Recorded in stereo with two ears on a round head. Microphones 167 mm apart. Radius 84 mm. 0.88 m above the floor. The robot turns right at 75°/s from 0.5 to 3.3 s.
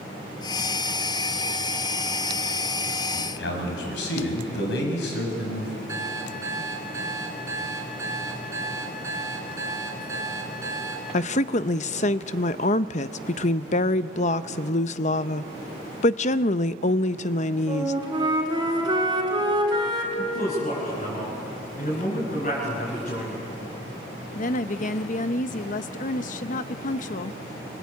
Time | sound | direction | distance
3.1 | a man speaking | 60° left (ahead or behind) | 6.5 m
5.9 | an alarm clock | 15° right (ahead or behind) | 4 m
11.1 | a woman speaking | 40° left (ahead or behind) | 0.6 m
17.7 | a flute | 25° right (ahead or behind) | 4.5 m
20.2 | a man speaking | 45° left (ahead or behind) | 7 m
24.4 | a woman speaking | 45° left (ahead or behind) | 0.9 m